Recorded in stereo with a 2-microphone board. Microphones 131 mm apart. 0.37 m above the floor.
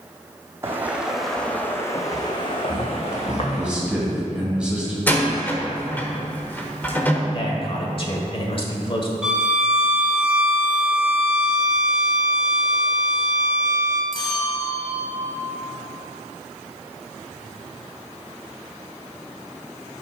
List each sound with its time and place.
0.6 s footsteps: 20° right (ahead or behind), 1.0 m; by 3.7 s 55° left (ahead or behind), 1.6 m
2.7 s a man speaking: 5° right (ahead or behind), 2.5 m
5.1 s a door slam: 15° left (ahead or behind), 0.9 m
7.3 s a man speaking: 45° left (ahead or behind), 1.1 m
9.2 s a violin: 5° right (ahead or behind), 0.9 m
14.1 s a bell: 35° left (ahead or behind), 1.0 m